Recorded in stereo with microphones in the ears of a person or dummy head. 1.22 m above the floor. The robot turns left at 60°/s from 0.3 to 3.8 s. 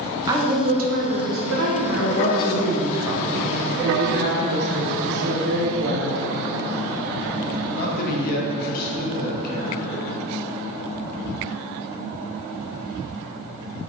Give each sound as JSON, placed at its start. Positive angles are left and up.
{"t": 0.3, "sound": "a woman speaking", "azimuth_deg": -20, "distance_m": 0.8}
{"t": 2.0, "sound": "a woman speaking", "azimuth_deg": 50, "distance_m": 0.8}
{"t": 7.7, "sound": "a man speaking", "side_deg": 50, "distance_m": 0.9}